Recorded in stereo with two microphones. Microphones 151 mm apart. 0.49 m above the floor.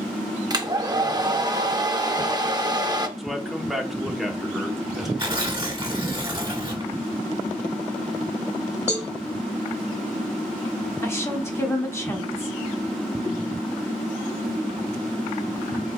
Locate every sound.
0.5 s a hair dryer: 30° right (ahead or behind), 0.7 m
3.2 s a man speaking: centre (ahead or behind), 0.8 m
5.2 s tearing paper: 35° right (ahead or behind), 1.8 m
8.9 s a cowbell: 45° left (ahead or behind), 1.2 m
11.0 s a woman speaking: 20° left (ahead or behind), 0.9 m